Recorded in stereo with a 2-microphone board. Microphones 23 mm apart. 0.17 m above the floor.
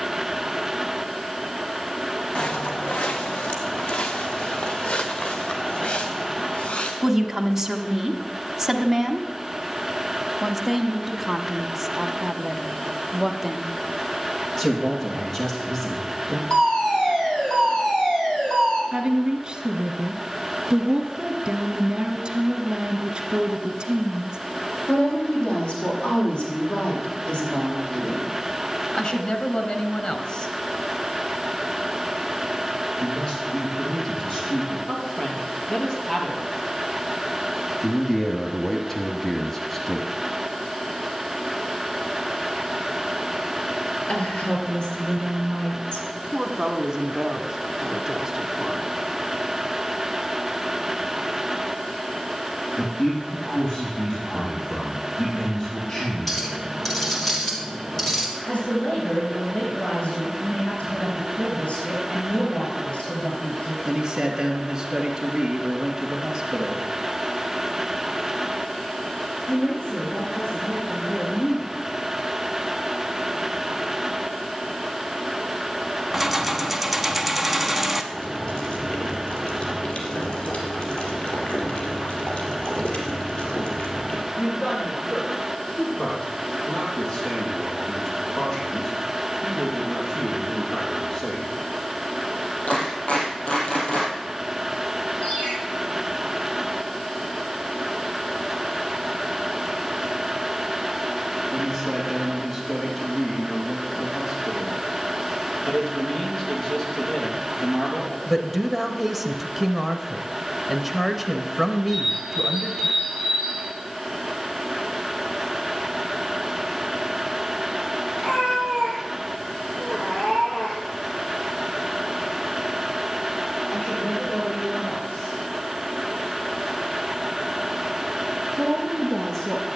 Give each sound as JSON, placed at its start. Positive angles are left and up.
{"t": 2.4, "sound": "footsteps", "side_deg": 60, "distance_m": 1.0}
{"t": 7.0, "sound": "a woman speaking", "side_deg": -10, "distance_m": 1.6}
{"t": 10.4, "sound": "a woman speaking", "side_deg": 0, "distance_m": 1.1}
{"t": 14.6, "sound": "a man speaking", "side_deg": 15, "distance_m": 4.5}
{"t": 16.5, "sound": "a fire alarm", "side_deg": 50, "distance_m": 8.0}
{"t": 18.9, "sound": "a woman speaking", "side_deg": -40, "distance_m": 1.6}
{"t": 24.9, "sound": "a woman speaking", "side_deg": 75, "distance_m": 7.0}
{"t": 28.9, "sound": "a woman speaking", "side_deg": 40, "distance_m": 2.0}
{"t": 33.0, "sound": "a man speaking", "side_deg": 45, "distance_m": 6.0}
{"t": 34.9, "sound": "a woman speaking", "side_deg": 25, "distance_m": 4.0}
{"t": 37.8, "sound": "a man speaking", "side_deg": 15, "distance_m": 1.1}
{"t": 44.1, "sound": "a woman speaking", "side_deg": 70, "distance_m": 3.5}
{"t": 46.2, "sound": "a woman speaking", "side_deg": -25, "distance_m": 1.0}
{"t": 52.8, "sound": "a man speaking", "side_deg": 50, "distance_m": 4.0}
{"t": 56.3, "sound": "a clink", "side_deg": 20, "distance_m": 3.5}
{"t": 58.5, "sound": "a woman speaking", "side_deg": 65, "distance_m": 9.0}
{"t": 63.9, "sound": "a man speaking", "side_deg": -5, "distance_m": 2.5}
{"t": 69.5, "sound": "a woman speaking", "side_deg": 65, "distance_m": 5.5}
{"t": 76.1, "sound": "keys jangling", "side_deg": 0, "distance_m": 1.2}
{"t": 78.1, "sound": "boiling", "side_deg": 75, "distance_m": 4.5}
{"t": 84.3, "sound": "a man speaking", "side_deg": 75, "distance_m": 7.5}
{"t": 86.0, "sound": "a man speaking", "side_deg": 50, "distance_m": 5.5}
{"t": 92.7, "sound": "a clap", "side_deg": 60, "distance_m": 8.0}
{"t": 95.2, "sound": "a ringtone", "side_deg": 85, "distance_m": 8.5}
{"t": 101.5, "sound": "a man speaking", "side_deg": 15, "distance_m": 5.0}
{"t": 105.6, "sound": "a man speaking", "side_deg": 40, "distance_m": 3.5}
{"t": 108.3, "sound": "a woman speaking", "side_deg": 0, "distance_m": 1.1}
{"t": 111.9, "sound": "a bird", "side_deg": 35, "distance_m": 6.0}
{"t": 118.2, "sound": "a cat meowing", "side_deg": 45, "distance_m": 4.5}
{"t": 123.7, "sound": "a woman speaking", "side_deg": 65, "distance_m": 4.0}
{"t": 128.6, "sound": "a woman speaking", "side_deg": 15, "distance_m": 4.5}